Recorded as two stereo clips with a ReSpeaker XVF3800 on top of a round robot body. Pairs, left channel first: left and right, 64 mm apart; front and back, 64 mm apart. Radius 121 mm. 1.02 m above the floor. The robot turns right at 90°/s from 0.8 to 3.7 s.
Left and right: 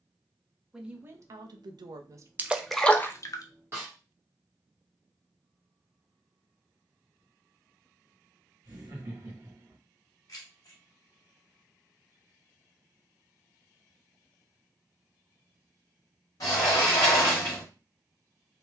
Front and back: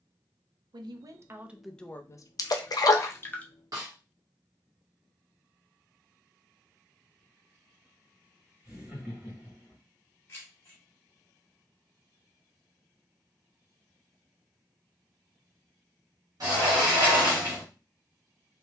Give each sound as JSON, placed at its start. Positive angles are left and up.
{"t": 0.7, "sound": "a woman speaking", "azimuth_deg": -170, "distance_m": 0.5}
{"t": 2.4, "sound": "a splash", "azimuth_deg": -25, "distance_m": 0.6}
{"t": 3.7, "sound": "a snare drum", "azimuth_deg": -155, "distance_m": 0.7}
{"t": 8.6, "sound": "laughter", "azimuth_deg": -110, "distance_m": 1.4}
{"t": 10.3, "sound": "keys jangling", "azimuth_deg": 60, "distance_m": 0.9}
{"t": 16.4, "sound": "a sliding door", "azimuth_deg": 135, "distance_m": 1.1}